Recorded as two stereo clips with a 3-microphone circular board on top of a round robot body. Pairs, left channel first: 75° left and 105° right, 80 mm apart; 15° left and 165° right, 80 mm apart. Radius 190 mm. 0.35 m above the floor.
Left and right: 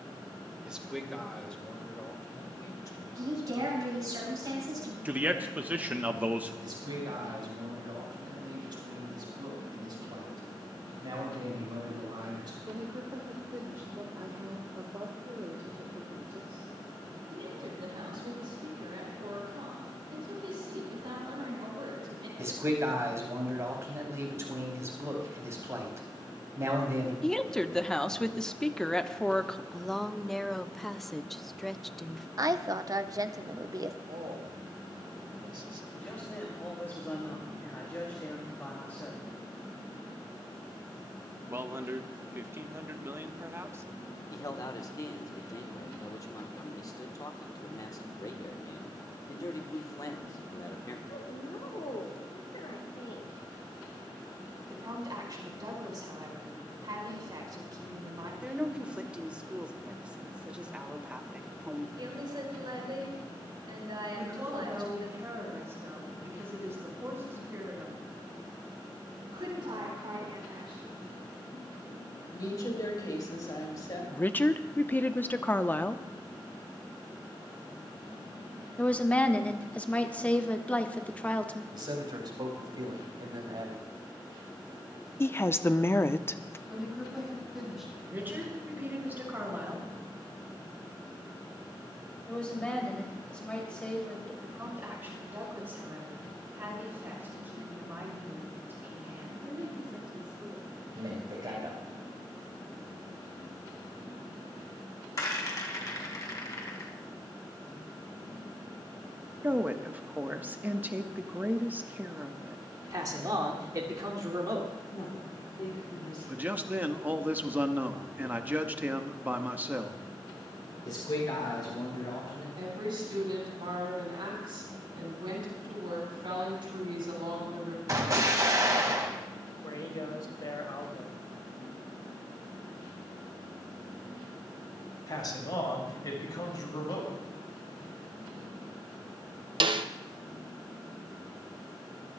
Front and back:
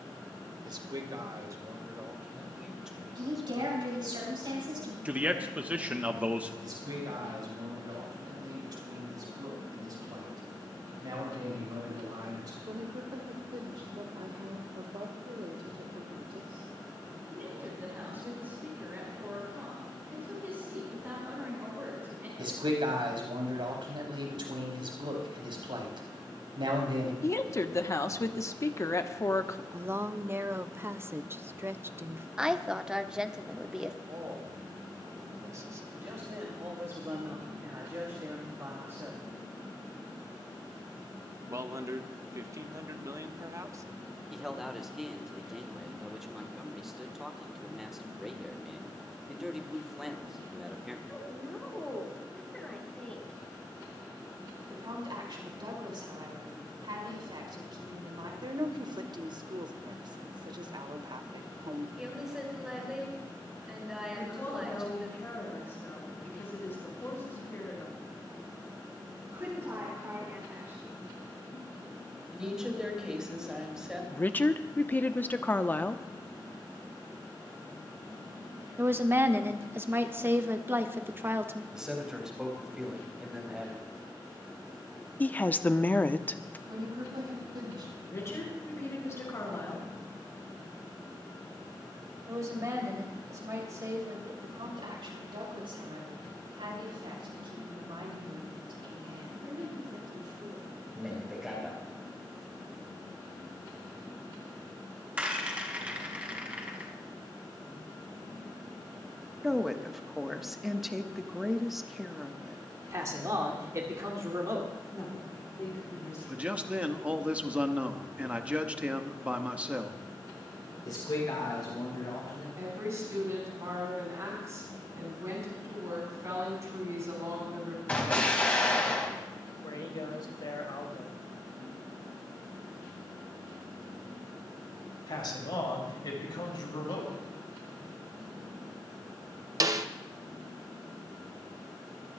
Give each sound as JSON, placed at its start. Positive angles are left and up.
{"t": 0.7, "sound": "a man speaking", "azimuth_deg": 180, "distance_m": 2.5}
{"t": 3.1, "sound": "a woman speaking", "azimuth_deg": -145, "distance_m": 6.0}
{"t": 5.0, "sound": "a man speaking", "azimuth_deg": -130, "distance_m": 1.2}
{"t": 6.6, "sound": "a man speaking", "azimuth_deg": -130, "distance_m": 5.5}
{"t": 12.7, "sound": "a woman speaking", "azimuth_deg": -155, "distance_m": 1.9}
{"t": 17.3, "sound": "a woman speaking", "azimuth_deg": -100, "distance_m": 5.0}
{"t": 22.4, "sound": "a man speaking", "azimuth_deg": -160, "distance_m": 4.5}
{"t": 27.2, "sound": "a woman speaking", "azimuth_deg": -5, "distance_m": 1.2}
{"t": 29.7, "sound": "a woman speaking", "azimuth_deg": 160, "distance_m": 0.9}
{"t": 32.4, "sound": "a woman speaking", "azimuth_deg": -85, "distance_m": 1.1}
{"t": 34.1, "sound": "a man speaking", "azimuth_deg": -115, "distance_m": 3.0}
{"t": 35.9, "sound": "a man speaking", "azimuth_deg": 140, "distance_m": 2.5}
{"t": 41.5, "sound": "a man speaking", "azimuth_deg": -145, "distance_m": 1.4}
{"t": 44.3, "sound": "a man speaking", "azimuth_deg": 110, "distance_m": 1.4}
{"t": 51.1, "sound": "a woman speaking", "azimuth_deg": 95, "distance_m": 3.0}
{"t": 54.7, "sound": "a woman speaking", "azimuth_deg": -140, "distance_m": 4.5}
{"t": 58.4, "sound": "a woman speaking", "azimuth_deg": 180, "distance_m": 1.7}
{"t": 62.0, "sound": "a woman speaking", "azimuth_deg": -80, "distance_m": 6.5}
{"t": 64.2, "sound": "a woman speaking", "azimuth_deg": -45, "distance_m": 6.5}
{"t": 69.3, "sound": "a woman speaking", "azimuth_deg": -110, "distance_m": 3.5}
{"t": 72.3, "sound": "a woman speaking", "azimuth_deg": 115, "distance_m": 4.5}
{"t": 74.1, "sound": "a woman speaking", "azimuth_deg": 45, "distance_m": 1.0}
{"t": 78.8, "sound": "a woman speaking", "azimuth_deg": 140, "distance_m": 1.4}
{"t": 81.7, "sound": "a man speaking", "azimuth_deg": -85, "distance_m": 4.0}
{"t": 85.2, "sound": "a woman speaking", "azimuth_deg": 60, "distance_m": 1.0}
{"t": 86.7, "sound": "a woman speaking", "azimuth_deg": 165, "distance_m": 7.0}
{"t": 88.0, "sound": "a woman speaking", "azimuth_deg": -40, "distance_m": 7.0}
{"t": 92.3, "sound": "a woman speaking", "azimuth_deg": 150, "distance_m": 2.5}
{"t": 94.4, "sound": "a woman speaking", "azimuth_deg": -170, "distance_m": 6.5}
{"t": 99.4, "sound": "a woman speaking", "azimuth_deg": 180, "distance_m": 3.0}
{"t": 101.0, "sound": "a man speaking", "azimuth_deg": -80, "distance_m": 4.5}
{"t": 105.2, "sound": "a rattle", "azimuth_deg": 120, "distance_m": 2.5}
{"t": 109.4, "sound": "a woman speaking", "azimuth_deg": -80, "distance_m": 1.3}
{"t": 112.9, "sound": "a man speaking", "azimuth_deg": -130, "distance_m": 2.0}
{"t": 114.9, "sound": "a woman speaking", "azimuth_deg": 70, "distance_m": 4.0}
{"t": 116.3, "sound": "a man speaking", "azimuth_deg": -120, "distance_m": 1.4}
{"t": 120.8, "sound": "a man speaking", "azimuth_deg": 45, "distance_m": 4.0}
{"t": 122.6, "sound": "a woman speaking", "azimuth_deg": -110, "distance_m": 7.0}
{"t": 127.9, "sound": "an explosion", "azimuth_deg": -60, "distance_m": 2.0}
{"t": 129.6, "sound": "a man speaking", "azimuth_deg": 40, "distance_m": 3.5}
{"t": 135.1, "sound": "a man speaking", "azimuth_deg": 40, "distance_m": 5.0}
{"t": 139.6, "sound": "a snare drum", "azimuth_deg": -120, "distance_m": 0.7}